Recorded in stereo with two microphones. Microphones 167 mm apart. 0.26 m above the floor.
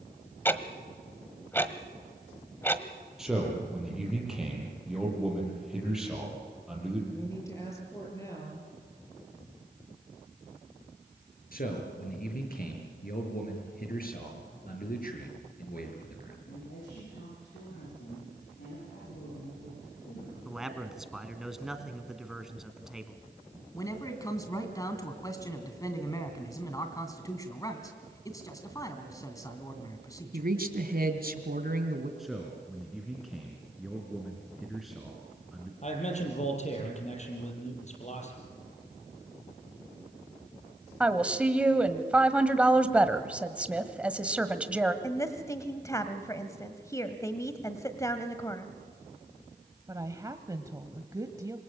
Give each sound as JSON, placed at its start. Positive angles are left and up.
{"t": 0.5, "sound": "ticking", "side_deg": 10, "distance_m": 1.2}
{"t": 3.2, "sound": "a man speaking", "side_deg": 0, "distance_m": 7.0}
{"t": 7.1, "sound": "a woman speaking", "side_deg": 15, "distance_m": 7.5}
{"t": 11.5, "sound": "a man speaking", "side_deg": 55, "distance_m": 5.5}
{"t": 16.5, "sound": "a woman speaking", "side_deg": 75, "distance_m": 9.5}
{"t": 20.4, "sound": "a man speaking", "side_deg": -5, "distance_m": 2.0}
{"t": 23.7, "sound": "a man speaking", "side_deg": 20, "distance_m": 2.5}
{"t": 30.3, "sound": "a man speaking", "side_deg": -55, "distance_m": 2.5}
{"t": 32.2, "sound": "a man speaking", "side_deg": 0, "distance_m": 3.0}
{"t": 35.8, "sound": "a man speaking", "side_deg": 40, "distance_m": 6.0}
{"t": 41.0, "sound": "a woman speaking", "side_deg": -5, "distance_m": 1.4}
{"t": 45.0, "sound": "a woman speaking", "side_deg": 20, "distance_m": 1.2}
{"t": 49.9, "sound": "a woman speaking", "side_deg": -20, "distance_m": 1.0}